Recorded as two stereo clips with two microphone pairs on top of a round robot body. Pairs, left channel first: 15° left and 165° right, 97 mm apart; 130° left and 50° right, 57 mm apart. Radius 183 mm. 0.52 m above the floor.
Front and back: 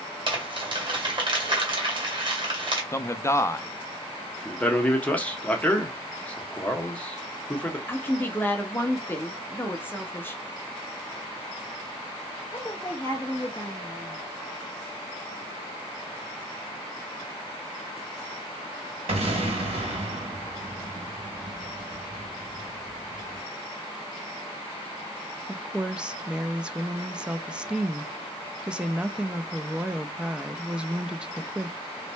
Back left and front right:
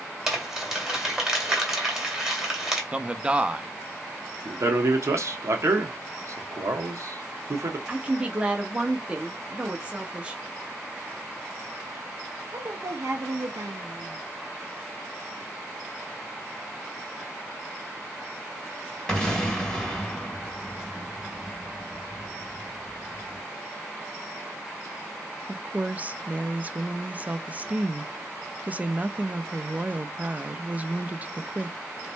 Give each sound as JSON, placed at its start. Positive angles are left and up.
{"t": 0.3, "sound": "crumpling", "azimuth_deg": -130, "distance_m": 2.5}
{"t": 2.9, "sound": "a man speaking", "azimuth_deg": 5, "distance_m": 0.7}
{"t": 4.5, "sound": "a man speaking", "azimuth_deg": -55, "distance_m": 1.6}
{"t": 7.9, "sound": "a woman speaking", "azimuth_deg": 0, "distance_m": 1.3}
{"t": 12.5, "sound": "a woman speaking", "azimuth_deg": -45, "distance_m": 1.0}
{"t": 19.1, "sound": "an explosion", "azimuth_deg": -150, "distance_m": 1.8}
{"t": 25.5, "sound": "a woman speaking", "azimuth_deg": -80, "distance_m": 0.7}